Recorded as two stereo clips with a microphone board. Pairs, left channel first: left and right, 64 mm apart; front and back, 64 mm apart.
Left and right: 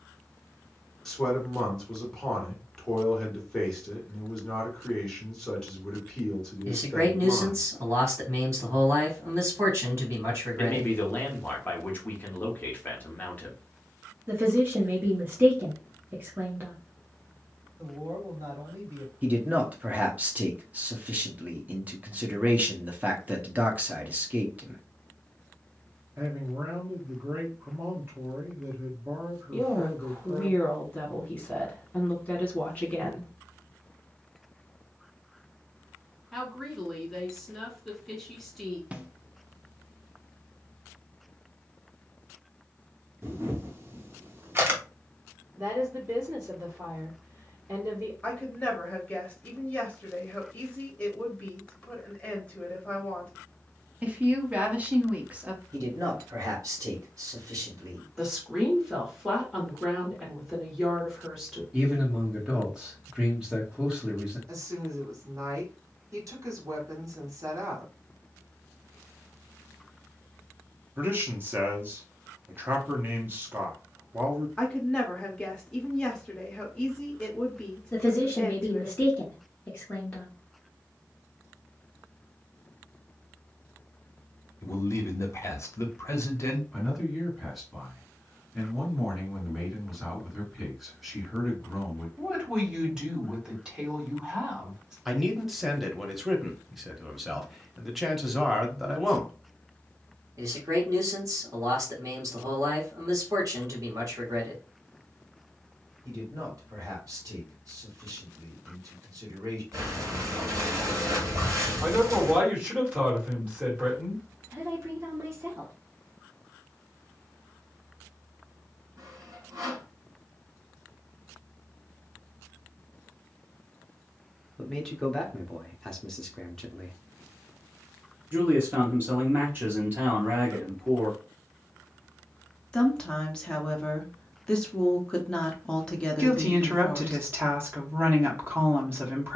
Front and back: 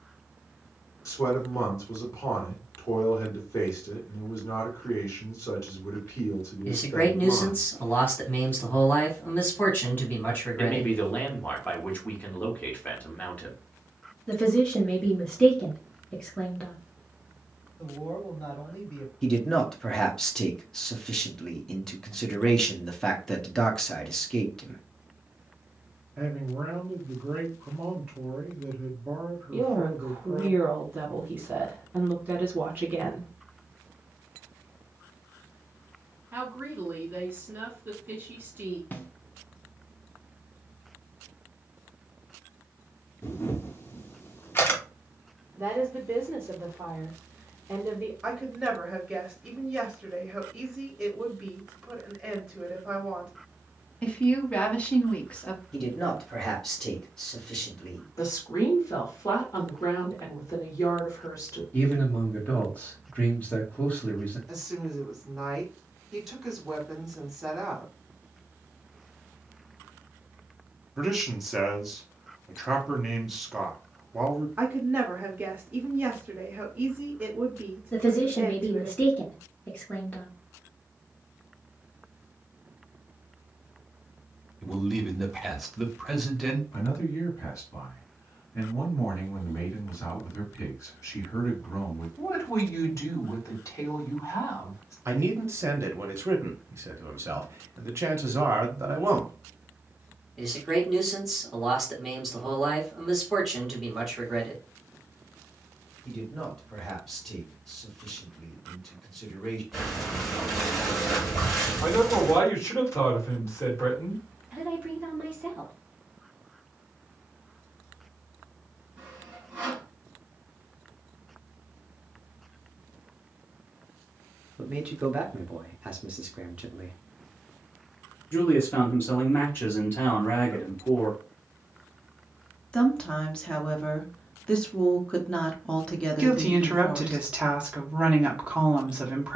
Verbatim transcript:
Sweat of months was upon it, toil had defaced it, and it was not a creation such as would appeal to the Is a great nuisance, mind. A loss that maims the whole life, a misfortune to be much regretted. It may be the landmark by which we can locate Phantom Mountain. The physician may be mistaken, exclaimed Don. The war will not only be a... He did not, perhaps, take sufficiently into consideration the fact that the dark side escaped him. Having rounded the great promontory that had barred her... You're a queer old devil, he said, and looked at his watch again. How greedily they snuff the fishy steep. That is the business of the fire, and of the... I could never have guessed, even yesterday, how easy it would be to put an end to it if I wanted. A few ravishing weeks of... He did not, perhaps, take sufficiently... The screen fell flat on the ground, and within a yard of her stood... Even among adults, dreams that closely resemble... As soon as it was night, he took his weapons and set out. Tradition says, a trapper named Scott, while... I could never have guessed, even yesterday, how easy it would be... The physician may be mistaken, exclaimed Don. Will live in the past, the present, and... Another year passed by, and one morning when the maiden was out with her pigs, she heard a groan with... What will you do with the tale you have? I needn't send it when it's written, he said to himself, and the chances are that I won't. It is a great nuisance, a loss that maims the whole life, a misfortune to be much regretted. He did not, perhaps, take sufficiently into consideration... I don't know why you should have thought of him, said Breton. How did I bring down myself? What made you go back, my boy? Asked Missus Graham gently. Julius found him selling matches in town, ragged and poor. Sometimes, however, this rule could not altogether Guilty be interrupted his task of running up columns of impressions.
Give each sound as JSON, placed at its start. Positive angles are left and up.
{"t": 1.1, "sound": "a man speaking", "azimuth_deg": 10, "distance_m": 1.4}
{"t": 6.7, "sound": "a man speaking", "azimuth_deg": -60, "distance_m": 1.5}
{"t": 10.6, "sound": "a man speaking", "azimuth_deg": 50, "distance_m": 0.9}
{"t": 14.3, "sound": "a woman speaking", "azimuth_deg": -70, "distance_m": 0.7}
{"t": 17.8, "sound": "a man speaking", "azimuth_deg": -60, "distance_m": 1.7}
{"t": 19.2, "sound": "a man speaking", "azimuth_deg": -70, "distance_m": 0.7}
{"t": 26.2, "sound": "a man speaking", "azimuth_deg": -110, "distance_m": 0.8}
{"t": 29.5, "sound": "a woman speaking", "azimuth_deg": 140, "distance_m": 1.1}
{"t": 36.3, "sound": "a woman speaking", "azimuth_deg": 175, "distance_m": 1.3}
{"t": 38.9, "sound": "a snare drum", "azimuth_deg": -35, "distance_m": 0.5}
{"t": 43.2, "sound": "a camera shutter", "azimuth_deg": -45, "distance_m": 0.7}
{"t": 45.6, "sound": "a woman speaking", "azimuth_deg": -115, "distance_m": 1.4}
{"t": 48.2, "sound": "a woman speaking", "azimuth_deg": 120, "distance_m": 1.0}
{"t": 54.0, "sound": "a woman speaking", "azimuth_deg": -50, "distance_m": 0.7}
{"t": 55.7, "sound": "a man speaking", "azimuth_deg": -80, "distance_m": 1.7}
{"t": 58.2, "sound": "a woman speaking", "azimuth_deg": 0, "distance_m": 1.4}
{"t": 61.7, "sound": "a man speaking", "azimuth_deg": -25, "distance_m": 1.3}
{"t": 64.5, "sound": "a woman speaking", "azimuth_deg": -95, "distance_m": 1.4}
{"t": 71.0, "sound": "a man speaking", "azimuth_deg": -100, "distance_m": 0.8}
{"t": 74.6, "sound": "a woman speaking", "azimuth_deg": 160, "distance_m": 0.6}
{"t": 77.9, "sound": "a woman speaking", "azimuth_deg": 45, "distance_m": 0.9}
{"t": 84.6, "sound": "a man speaking", "azimuth_deg": 90, "distance_m": 0.8}
{"t": 86.7, "sound": "a man speaking", "azimuth_deg": 0, "distance_m": 2.0}
{"t": 92.2, "sound": "a woman speaking", "azimuth_deg": -15, "distance_m": 1.8}
{"t": 95.0, "sound": "a man speaking", "azimuth_deg": -175, "distance_m": 0.8}
{"t": 100.4, "sound": "a man speaking", "azimuth_deg": -90, "distance_m": 1.5}
{"t": 106.0, "sound": "a man speaking", "azimuth_deg": -80, "distance_m": 1.9}
{"t": 109.7, "sound": "breathing", "azimuth_deg": -90, "distance_m": 1.8}
{"t": 111.8, "sound": "a man speaking", "azimuth_deg": -25, "distance_m": 1.5}
{"t": 114.5, "sound": "a woman speaking", "azimuth_deg": -115, "distance_m": 1.1}
{"t": 119.0, "sound": "sawing", "azimuth_deg": -110, "distance_m": 1.5}
{"t": 124.6, "sound": "a man speaking", "azimuth_deg": 160, "distance_m": 0.6}
{"t": 128.3, "sound": "a man speaking", "azimuth_deg": -45, "distance_m": 0.8}
{"t": 132.7, "sound": "a woman speaking", "azimuth_deg": 40, "distance_m": 0.7}
{"t": 136.2, "sound": "a woman speaking", "azimuth_deg": -115, "distance_m": 0.9}